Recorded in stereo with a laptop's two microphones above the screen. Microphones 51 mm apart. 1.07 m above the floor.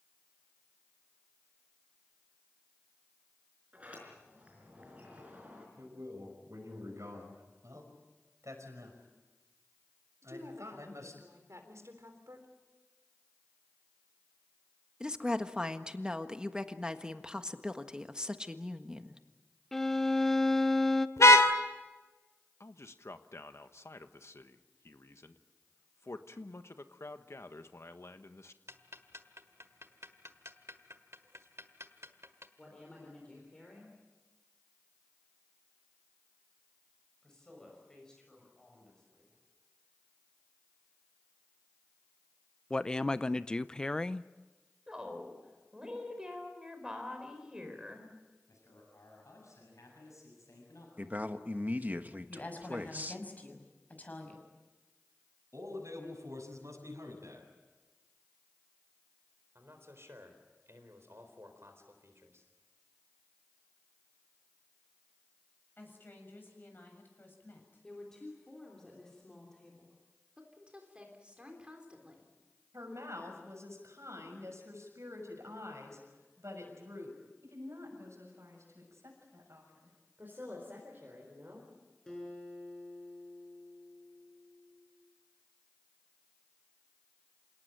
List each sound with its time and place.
3.7 s a sliding door: 25° right (ahead or behind), 5 m
5.8 s a man speaking: 70° right (ahead or behind), 6.5 m
7.6 s a man speaking: 80° right, 6 m
10.2 s a woman speaking: 70° right (ahead or behind), 4 m
15.0 s a woman speaking: 15° right (ahead or behind), 1.6 m
19.7 s a violin: 5° left (ahead or behind), 0.9 m
21.2 s a car horn: 85° left, 2 m
22.6 s a man speaking: 60° left (ahead or behind), 1.3 m
28.7 s ticking: 65° right (ahead or behind), 1.4 m
32.6 s a woman speaking: 20° left (ahead or behind), 4 m
37.2 s a woman speaking: 10° left (ahead or behind), 6.5 m
42.7 s a woman speaking: 15° left (ahead or behind), 0.5 m
44.9 s a woman speaking: 15° right (ahead or behind), 4 m
48.5 s a man speaking: 90° left, 7 m
51.0 s a man speaking: 35° right (ahead or behind), 1.0 m
52.3 s a woman speaking: 30° left (ahead or behind), 6 m
55.5 s a man speaking: 85° right, 6.5 m
59.5 s a man speaking: 60° right (ahead or behind), 4 m
65.8 s a woman speaking: 40° left (ahead or behind), 7.5 m
67.8 s a woman speaking: 10° left (ahead or behind), 3 m
70.4 s a woman speaking: 20° right (ahead or behind), 4 m
72.7 s a woman speaking: 70° right (ahead or behind), 6.5 m
77.4 s a woman speaking: 70° right (ahead or behind), 7.5 m
80.2 s a woman speaking: 40° right (ahead or behind), 4.5 m
82.1 s a guitar: 15° left (ahead or behind), 6 m